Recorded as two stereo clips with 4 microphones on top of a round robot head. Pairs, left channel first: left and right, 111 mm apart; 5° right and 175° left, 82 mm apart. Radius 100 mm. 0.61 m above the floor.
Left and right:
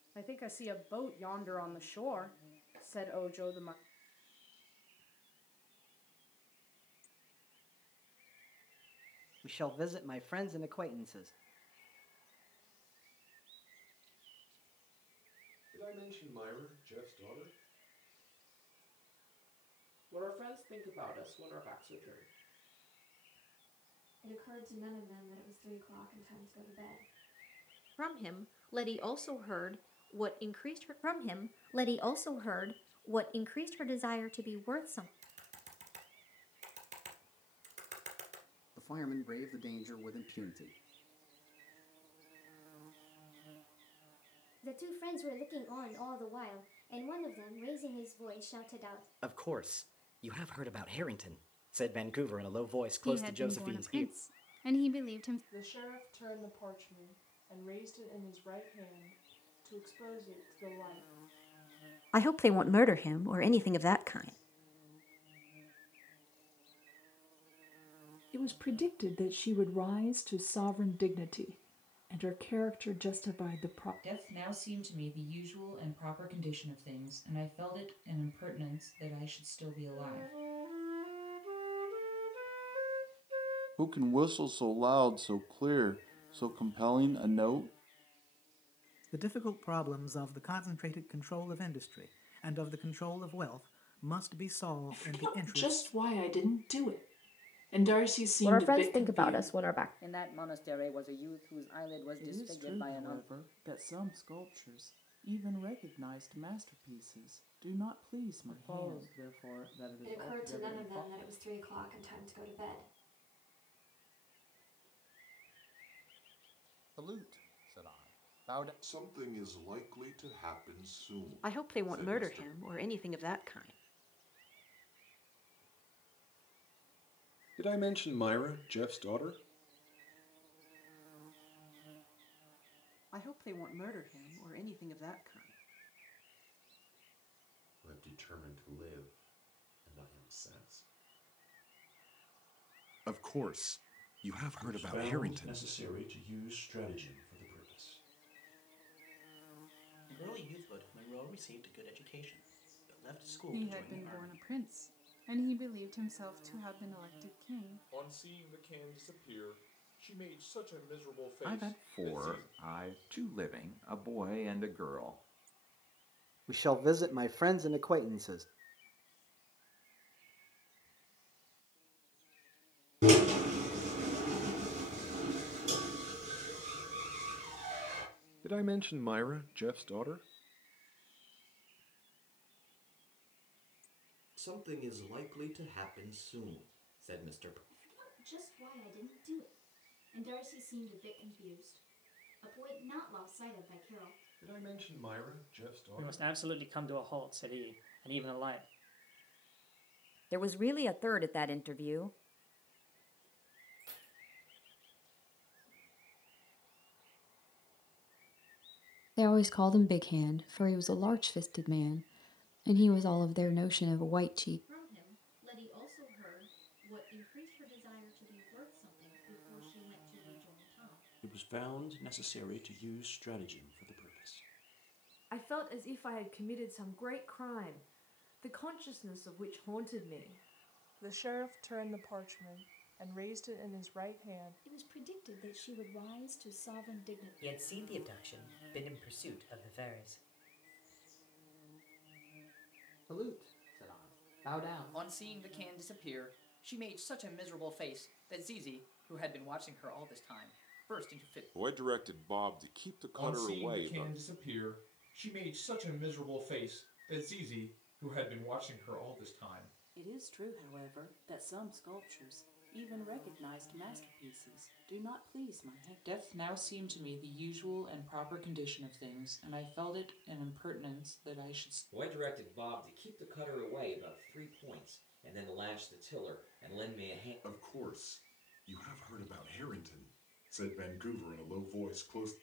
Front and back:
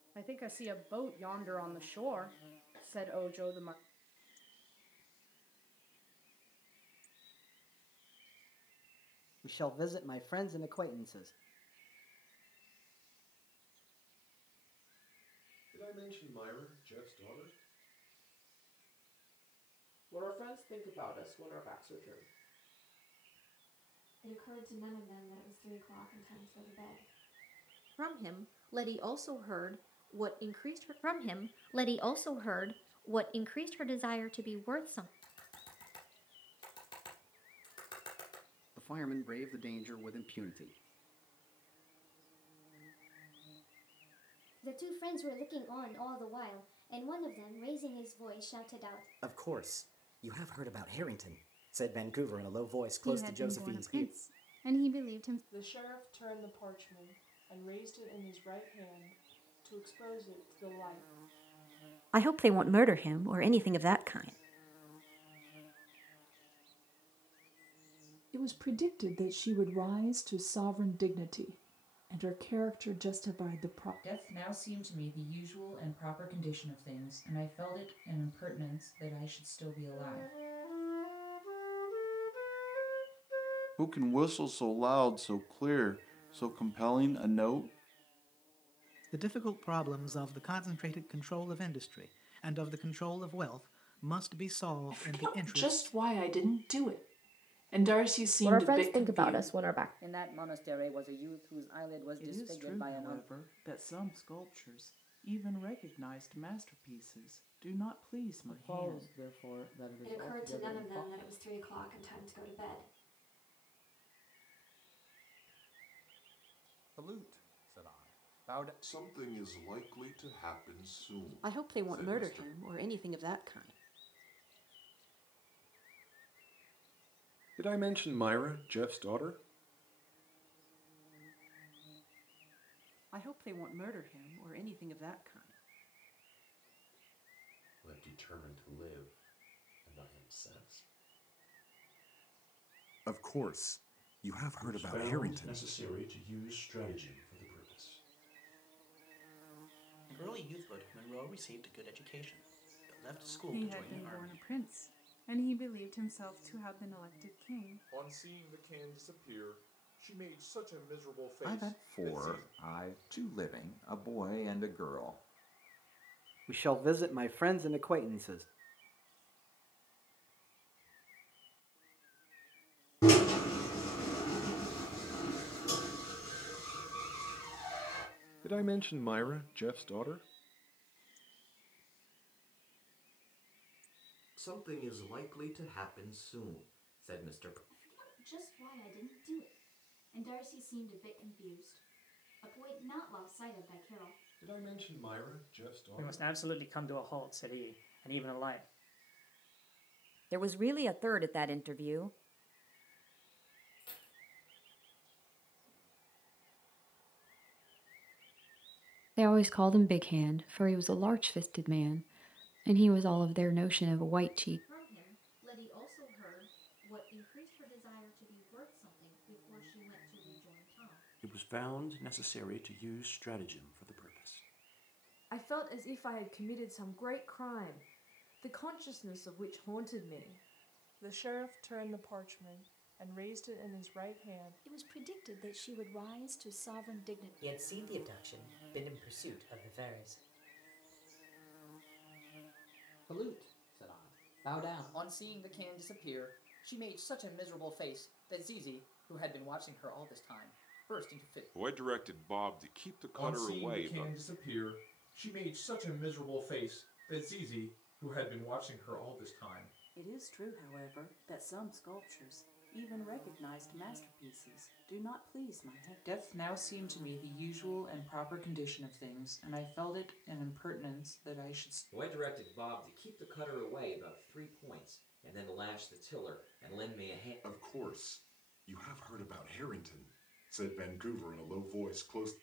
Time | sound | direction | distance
0.1 | a woman speaking | 130° left | 1.1 m
2.7 | chopping | 65° right | 4.5 m
9.4 | a man speaking | 10° right | 0.8 m
15.7 | a man speaking | 30° right | 4.5 m
20.1 | a woman speaking | 60° right | 7.5 m
24.2 | a woman speaking | 25° right | 3.5 m
28.0 | a woman speaking | 170° left | 0.9 m
31.0 | a woman speaking | 45° left | 0.9 m
35.2 | typing on a keyboard | 55° right | 1.7 m
38.8 | a man speaking | 60° left | 1.1 m
44.6 | a woman speaking | 20° left | 1.6 m
49.2 | a man speaking | 165° right | 0.9 m
53.0 | a woman speaking | straight behind | 0.6 m
55.5 | a woman speaking | 25° left | 2 m
62.1 | a woman speaking | 135° left | 0.6 m
68.3 | a woman speaking | 160° left | 0.9 m
74.0 | a woman speaking | 65° right | 4.5 m
79.9 | a flute | 45° right | 1.1 m
83.8 | a man speaking | 90° right | 0.7 m
89.1 | a man speaking | 65° left | 0.6 m
94.9 | a woman speaking | 100° left | 2.5 m
98.4 | a woman speaking | 145° left | 0.6 m
100.0 | a man speaking | 140° left | 0.9 m
102.2 | a woman speaking | 75° right | 0.7 m
108.5 | a man speaking | 15° left | 0.9 m
110.0 | a woman speaking | 40° right | 6.5 m
117.0 | a man speaking | 135° right | 0.9 m
118.8 | a man speaking | 35° right | 2 m
121.4 | a woman speaking | 170° left | 0.8 m
127.6 | a man speaking | 110° left | 1.2 m
133.1 | a woman speaking | 125° left | 1.1 m
137.8 | a man speaking | 20° right | 3.5 m
143.1 | a man speaking | 10° right | 0.6 m
144.6 | a man speaking | 45° right | 4.5 m
150.1 | a man speaking | 80° left | 2.5 m
153.5 | a woman speaking | 45° right | 1.1 m
157.9 | a man speaking | 130° left | 1.7 m
161.4 | a man speaking | 20° right | 0.9 m
166.5 | a man speaking | 125° right | 0.7 m
173.0 | a drill | 60° right | 4.5 m
178.4 | a man speaking | 40° right | 0.6 m
184.4 | a man speaking | 75° right | 2.5 m
187.7 | a woman speaking | 60° right | 6 m
194.4 | a man speaking | 15° right | 3.5 m
196.0 | a man speaking | 45° right | 1.0 m
200.3 | a woman speaking | 140° left | 0.6 m
203.8 | keys jangling | 30° right | 1.8 m
209.2 | a woman speaking | 110° left | 0.6 m
214.7 | a woman speaking | 60° right | 5.5 m
221.2 | a man speaking | 60° left | 1.2 m
225.3 | a woman speaking | 25° left | 1.3 m
231.0 | a woman speaking | 145° right | 0.9 m
234.7 | a woman speaking | 85° left | 1.6 m
237.4 | a man speaking | 130° left | 1.9 m
243.1 | a man speaking | 15° left | 1.5 m
244.9 | a man speaking | straight ahead | 1.7 m
251.6 | a man speaking | 110° right | 0.8 m
253.2 | a man speaking | 60° right | 5 m
260.0 | a woman speaking | 45° right | 1.8 m
266.1 | a woman speaking | 50° right | 1.7 m
271.9 | a man speaking | 60° right | 7.5 m
277.4 | a man speaking | 75° left | 2.5 m